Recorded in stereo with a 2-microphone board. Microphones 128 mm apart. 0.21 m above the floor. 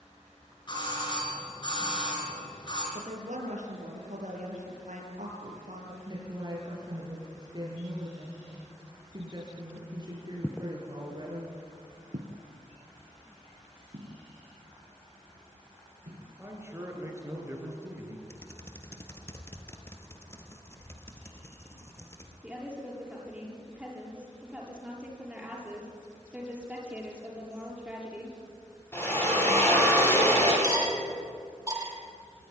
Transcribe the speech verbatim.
I'm sure it makes no difference to me. The other goods company, peasants, who cut the conflict from their asses, they're just spectators of the moral tragedy.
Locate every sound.
0.7 s a doorbell: 35° left (ahead or behind), 4.5 m
3.0 s a woman speaking: 75° right (ahead or behind), 5 m
6.0 s a woman speaking: 35° right (ahead or behind), 4.5 m
10.4 s footsteps: 10° left (ahead or behind), 1.0 m; by 16.2 s 70° right (ahead or behind), 8 m
16.4 s a man speaking: 20° right (ahead or behind), 4.5 m
18.3 s typing on a keyboard: 20° left (ahead or behind), 2 m
22.4 s a woman speaking: 10° right (ahead or behind), 6.5 m
28.9 s a drill: 20° left (ahead or behind), 9 m
30.6 s cutlery clinking: 25° right (ahead or behind), 4 m